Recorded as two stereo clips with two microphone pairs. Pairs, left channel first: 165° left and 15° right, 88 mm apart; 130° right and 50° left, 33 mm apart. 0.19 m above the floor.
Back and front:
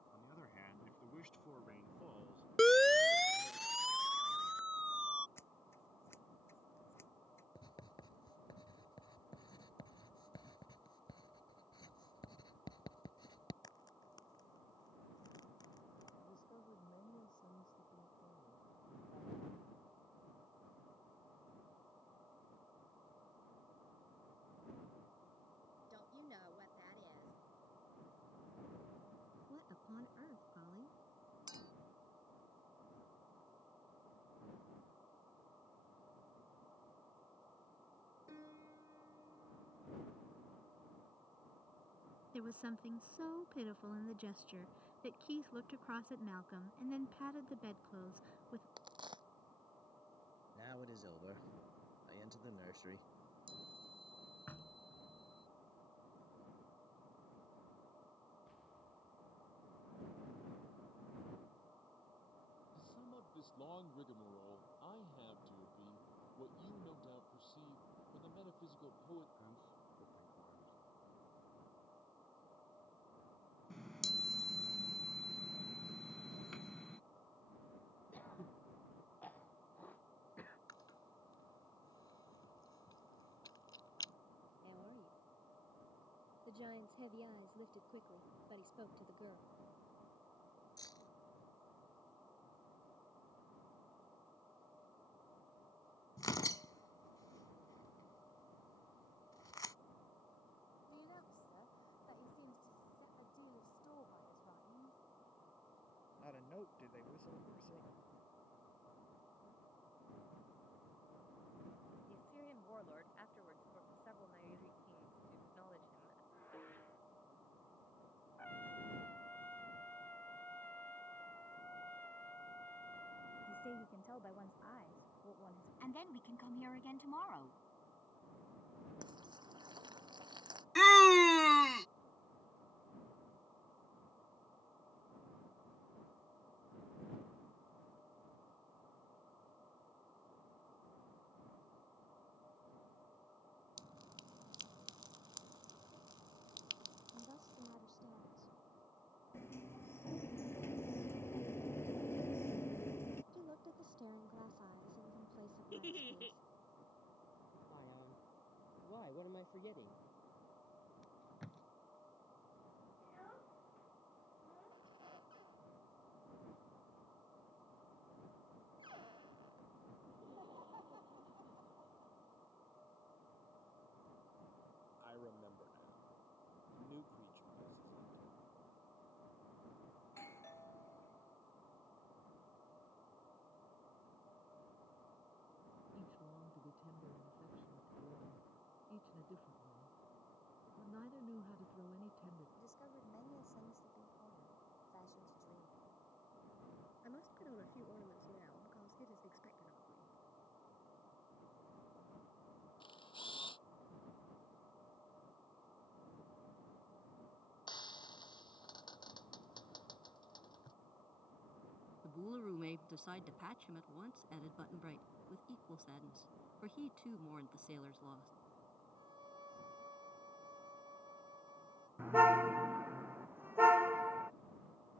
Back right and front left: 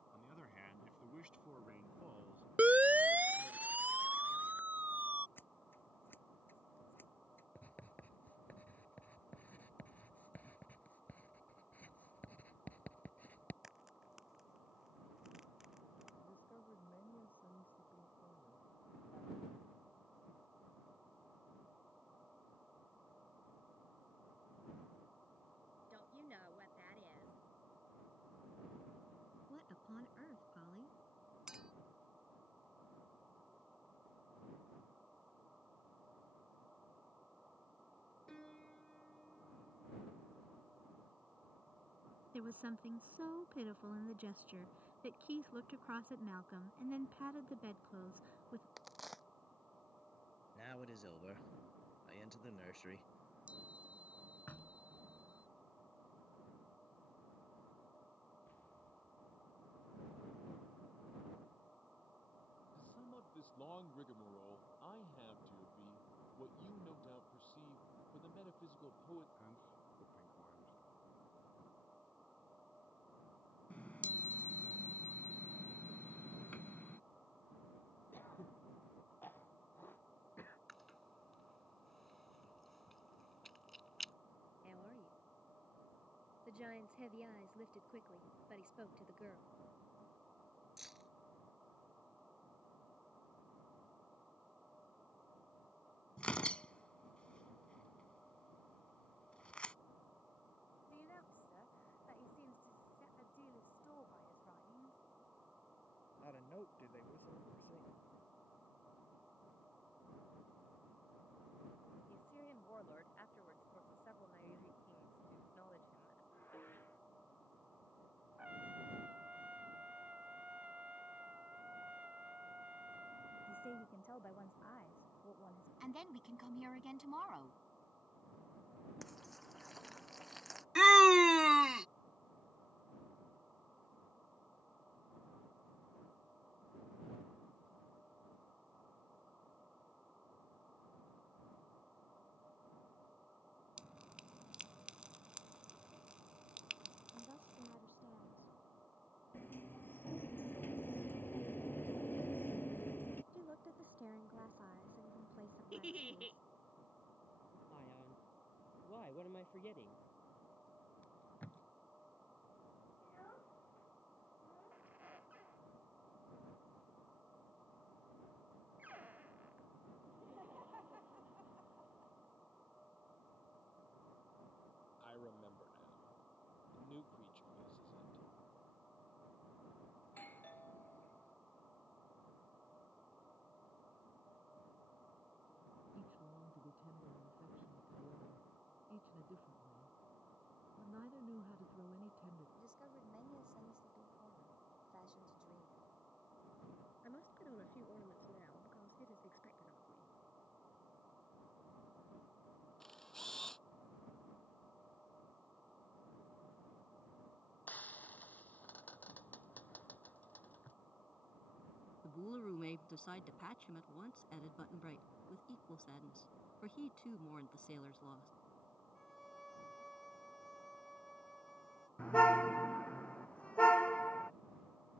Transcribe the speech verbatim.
On the other hand, if the wished-for rain falls... Don't you know what that is? What upon earth, Polly? There was something so pitiful in the gesture that Keith looked across at Malcolm and then patted the bedclothes with... Now it is over. I enter the nursery. To sum up this long rigmarole, I have, dear B, what you no doubt perceive for the metaphysical poet... Hence, the pink wand. The giant's heavy eyes lifted quickly, but he spoke to the girl. Do you notice, sir, that he seems to set a deal of store by his writings? Not a note did they whistle or sing. The Assyrian warlord afterwards forced several Nairi kings to acknowledge him. You say he can tell by one's eyes what one is. And then we can come here again tomorrow. And thus the matter stands. He looked at the staring glass eyes and complacent landscapes. Ion, why? What am I forgetting? I remember now. New creature, this isn't. Each longed to be tender and affectionate to the other, each in a different way. But neither knew how to throw any tenderness. He discovered many a sun-sleeping corner, fashioned to dream in. I must put on a few ornaments now, because it is expected of me. The Boolaroo may decide to patch him at once, added Button-Bright, with equal sadness, for he too mourned the sailor's loss.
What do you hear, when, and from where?
0.1 s a man speaking: 165° left; by 3.6 s 45° left
2.6 s a siren: 80° left; by 5.3 s 60° left
5.4 s scissors: 130° right
7.5 s writing: 165° right
13.6 s a crack: 125° left
16.2 s a woman speaking: 160° right
25.9 s a woman speaking: 25° left
29.5 s a woman speaking: 45° right
31.5 s a clink: 15° right
38.3 s a piano: 60° right
42.3 s a woman speaking: 60° left
48.8 s a crack: 40° right
50.5 s a man speaking: 50° right
53.1 s a chime: 5° right
54.5 s knocking: 130° right
58.5 s an explosion: 100° right
62.8 s a man speaking: 175° right
69.4 s a man speaking: 155° right
73.7 s a chime: 110° right
78.1 s throat clearing: 120° right
80.7 s chewing: 145° left
84.6 s a woman speaking: 10° right
90.8 s keys jangling: 130° left
96.2 s tearing paper: 175° right
100.9 s a woman speaking: 160° right
106.2 s a man speaking: 120° right
112.1 s a woman speaking: 120° right
116.3 s dishes clattering: 125° right
118.4 s a trumpet: 95° left
123.5 s a woman speaking: 125° right
125.8 s a woman speaking: 115° left
129.0 s frying: 45° right
130.8 s a scream: 85° left
143.8 s dripping: 5° right
147.1 s a woman speaking: 30° left
149.3 s a sliding door: 135° right
153.3 s a woman speaking: 15° left
155.7 s a giggle: 105° left
157.7 s a man speaking: 150° right
161.0 s tape being pulled: 105° right
163.0 s a child speaking: 110° right
164.7 s a squeak: 10° left
170.1 s laughter: 10° left
175.0 s a man speaking: 75° right
180.0 s a doorbell: 140° right
185.9 s a woman speaking: 55° left
192.6 s a woman speaking: 110° left
197.0 s a woman speaking: 135° right
202.8 s a camera shutter: 150° left
207.7 s frying: 165° right
212.0 s a woman speaking: 85° right
218.9 s a violin: 45° right
222.0 s a car horn: 80° right